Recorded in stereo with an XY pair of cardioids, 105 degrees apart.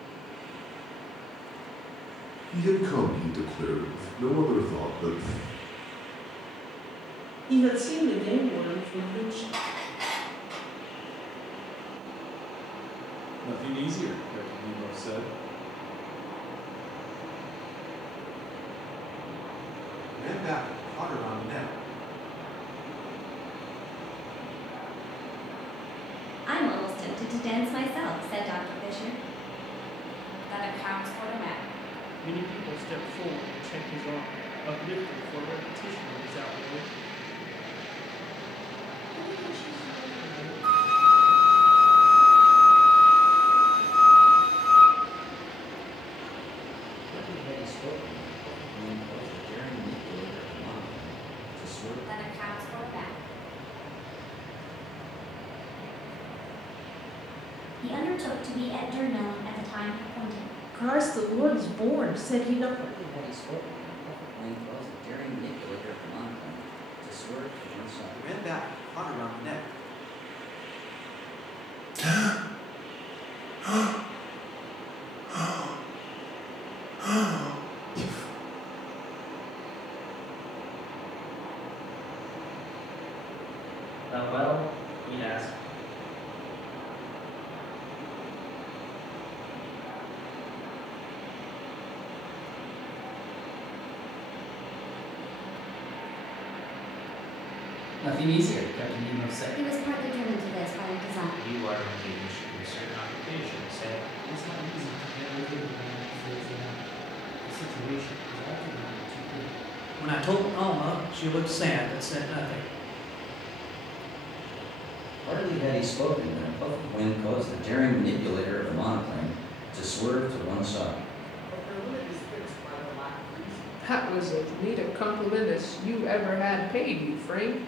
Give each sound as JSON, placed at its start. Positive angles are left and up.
{"t": 2.5, "sound": "a man speaking", "azimuth_deg": 45, "distance_m": 0.9}
{"t": 5.2, "sound": "an explosion", "azimuth_deg": 25, "distance_m": 0.5}
{"t": 7.5, "sound": "a woman speaking", "azimuth_deg": -35, "distance_m": 1.0}
{"t": 9.5, "sound": "dishes clattering", "azimuth_deg": -25, "distance_m": 1.3}
{"t": 13.4, "sound": "a man speaking", "azimuth_deg": -50, "distance_m": 0.8}
{"t": 20.1, "sound": "a man speaking", "azimuth_deg": -35, "distance_m": 1.0}
{"t": 26.5, "sound": "a woman speaking", "azimuth_deg": 0, "distance_m": 0.6}
{"t": 30.5, "sound": "a woman speaking", "azimuth_deg": 50, "distance_m": 0.7}
{"t": 32.2, "sound": "a man speaking", "azimuth_deg": 0, "distance_m": 0.6}
{"t": 39.1, "sound": "a woman speaking", "azimuth_deg": 70, "distance_m": 1.4}
{"t": 40.6, "sound": "a flute", "azimuth_deg": -50, "distance_m": 0.6}
{"t": 47.1, "sound": "a man speaking", "azimuth_deg": 65, "distance_m": 1.3}
{"t": 52.1, "sound": "a woman speaking", "azimuth_deg": -10, "distance_m": 1.2}
{"t": 57.8, "sound": "a woman speaking", "azimuth_deg": -20, "distance_m": 1.4}
{"t": 60.7, "sound": "a woman speaking", "azimuth_deg": -5, "distance_m": 0.7}
{"t": 62.8, "sound": "a man speaking", "azimuth_deg": -60, "distance_m": 0.5}
{"t": 68.1, "sound": "a man speaking", "azimuth_deg": 30, "distance_m": 0.7}
{"t": 72.0, "sound": "a gasp", "azimuth_deg": -35, "distance_m": 1.1}
{"t": 78.0, "sound": "breathing", "azimuth_deg": 10, "distance_m": 0.7}
{"t": 84.1, "sound": "a man speaking", "azimuth_deg": 70, "distance_m": 1.3}
{"t": 98.0, "sound": "a man speaking", "azimuth_deg": -20, "distance_m": 1.3}
{"t": 99.6, "sound": "a woman speaking", "azimuth_deg": 15, "distance_m": 0.7}
{"t": 101.4, "sound": "a man speaking", "azimuth_deg": 35, "distance_m": 0.7}
{"t": 104.2, "sound": "a man speaking", "azimuth_deg": 55, "distance_m": 1.1}
{"t": 110.0, "sound": "a man speaking", "azimuth_deg": 35, "distance_m": 0.7}
{"t": 115.3, "sound": "a man speaking", "azimuth_deg": 50, "distance_m": 0.6}
{"t": 121.5, "sound": "a man speaking", "azimuth_deg": -15, "distance_m": 1.2}
{"t": 123.8, "sound": "a woman speaking", "azimuth_deg": 65, "distance_m": 0.5}